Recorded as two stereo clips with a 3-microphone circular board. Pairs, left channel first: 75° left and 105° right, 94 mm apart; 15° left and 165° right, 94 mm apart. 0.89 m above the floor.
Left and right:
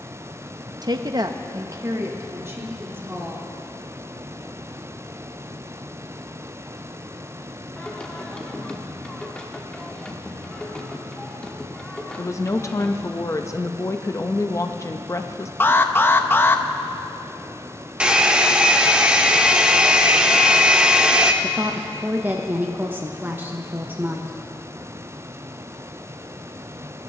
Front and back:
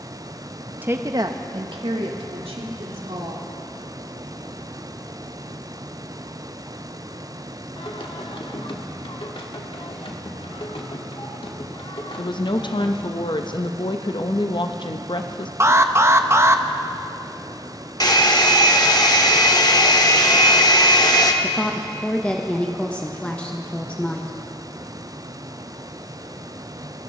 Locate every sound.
0.8 s a woman speaking: 100° right, 0.7 m; by 3.5 s 170° right, 2.5 m
7.8 s singing: 5° right, 1.2 m
12.2 s a woman speaking: 25° left, 0.8 m
15.6 s an alarm: 140° left, 0.6 m
18.0 s a hair dryer: 25° right, 0.8 m
21.4 s a woman speaking: 50° right, 0.8 m